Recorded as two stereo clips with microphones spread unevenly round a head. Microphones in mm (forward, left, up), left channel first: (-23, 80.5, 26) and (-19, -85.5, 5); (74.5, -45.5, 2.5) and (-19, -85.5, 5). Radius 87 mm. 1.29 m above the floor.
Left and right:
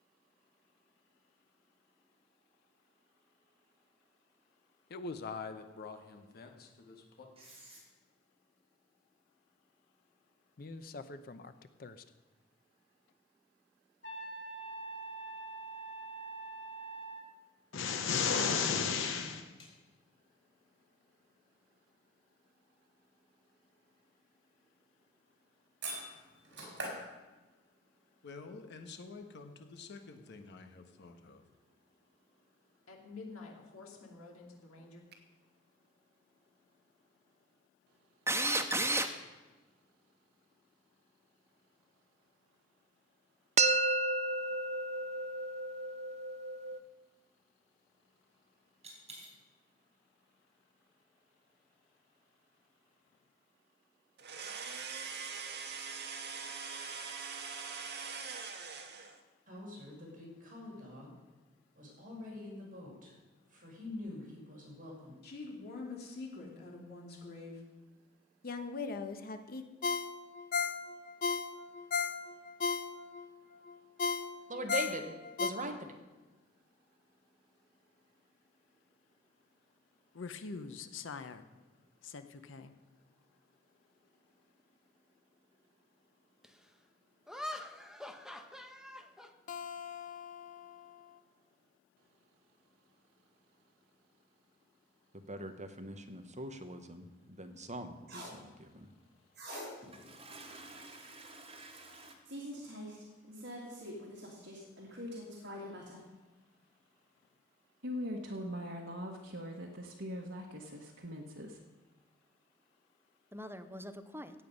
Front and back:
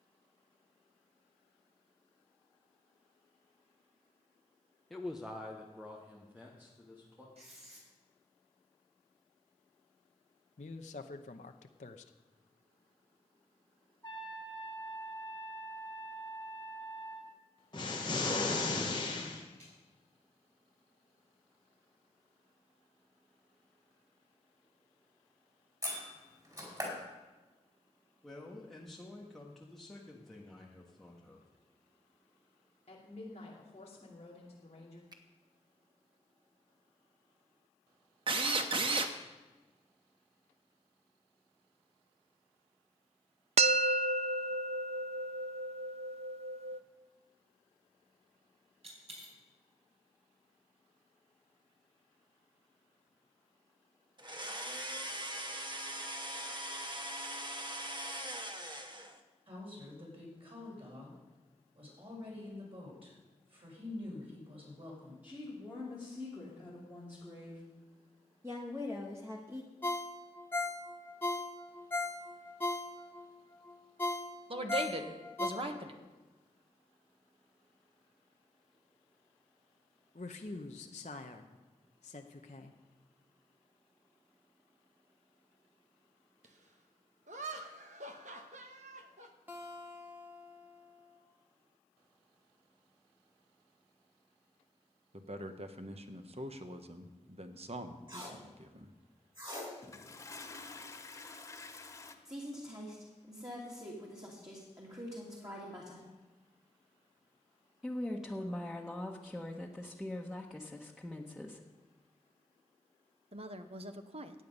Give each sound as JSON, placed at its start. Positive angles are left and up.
{"t": 4.9, "sound": "a man speaking", "azimuth_deg": 110, "distance_m": 0.8}
{"t": 7.3, "sound": "writing", "azimuth_deg": -145, "distance_m": 5.5}
{"t": 10.6, "sound": "a man speaking", "azimuth_deg": 50, "distance_m": 0.7}
{"t": 14.0, "sound": "a trumpet", "azimuth_deg": 95, "distance_m": 1.7}
{"t": 17.7, "sound": "an explosion", "azimuth_deg": 85, "distance_m": 1.4}
{"t": 19.6, "sound": "a snare drum", "azimuth_deg": 150, "distance_m": 4.0}
{"t": 25.8, "sound": "a door slam", "azimuth_deg": -105, "distance_m": 4.5}
{"t": 28.2, "sound": "a man speaking", "azimuth_deg": 110, "distance_m": 1.5}
{"t": 32.9, "sound": "a woman speaking", "azimuth_deg": 80, "distance_m": 2.5}
{"t": 35.1, "sound": "a finger snap", "azimuth_deg": -110, "distance_m": 1.5}
{"t": 38.3, "sound": "a drill", "azimuth_deg": -165, "distance_m": 0.8}
{"t": 43.6, "sound": "a bell", "azimuth_deg": -135, "distance_m": 0.5}
{"t": 48.8, "sound": "a dropped coin", "azimuth_deg": -140, "distance_m": 4.0}
{"t": 54.2, "sound": "a blender", "azimuth_deg": -115, "distance_m": 1.3}
{"t": 59.5, "sound": "a woman speaking", "azimuth_deg": -130, "distance_m": 6.5}
{"t": 65.2, "sound": "a woman speaking", "azimuth_deg": 120, "distance_m": 3.5}
{"t": 68.4, "sound": "a woman speaking", "azimuth_deg": 125, "distance_m": 1.3}
{"t": 69.8, "sound": "a ringtone", "azimuth_deg": 100, "distance_m": 0.6}
{"t": 74.5, "sound": "a woman speaking", "azimuth_deg": -130, "distance_m": 1.5}
{"t": 80.2, "sound": "a woman speaking", "azimuth_deg": 70, "distance_m": 0.9}
{"t": 86.4, "sound": "laughter", "azimuth_deg": -175, "distance_m": 1.2}
{"t": 89.5, "sound": "a guitar", "azimuth_deg": 130, "distance_m": 0.8}
{"t": 95.1, "sound": "a man speaking", "azimuth_deg": -135, "distance_m": 1.1}
{"t": 98.1, "sound": "tape being pulled", "azimuth_deg": -115, "distance_m": 5.5}
{"t": 99.8, "sound": "a toilet flushing", "azimuth_deg": -30, "distance_m": 1.4}
{"t": 102.2, "sound": "a woman speaking", "azimuth_deg": -105, "distance_m": 2.5}
{"t": 107.8, "sound": "a woman speaking", "azimuth_deg": -70, "distance_m": 1.2}
{"t": 113.3, "sound": "a woman speaking", "azimuth_deg": -160, "distance_m": 0.8}